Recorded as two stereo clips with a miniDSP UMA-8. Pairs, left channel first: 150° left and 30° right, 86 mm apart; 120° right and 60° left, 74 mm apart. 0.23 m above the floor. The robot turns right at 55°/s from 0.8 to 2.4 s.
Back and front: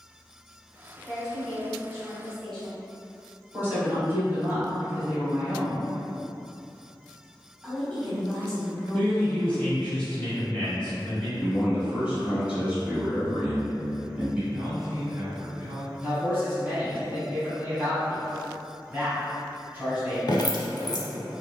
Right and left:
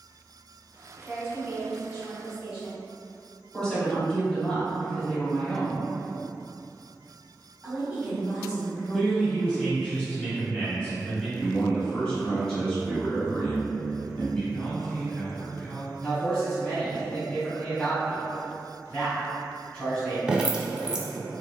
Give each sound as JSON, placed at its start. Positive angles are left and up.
{"t": 1.0, "sound": "a woman speaking", "azimuth_deg": 25, "distance_m": 1.4}
{"t": 3.5, "sound": "a woman speaking", "azimuth_deg": -50, "distance_m": 1.7}
{"t": 7.6, "sound": "a woman speaking", "azimuth_deg": 85, "distance_m": 1.5}
{"t": 8.9, "sound": "a man speaking", "azimuth_deg": -170, "distance_m": 1.5}
{"t": 11.4, "sound": "a man speaking", "azimuth_deg": -70, "distance_m": 1.4}
{"t": 14.5, "sound": "a man speaking", "azimuth_deg": -20, "distance_m": 1.3}
{"t": 16.0, "sound": "a man speaking", "azimuth_deg": -50, "distance_m": 1.7}
{"t": 20.3, "sound": "dripping", "azimuth_deg": 135, "distance_m": 0.5}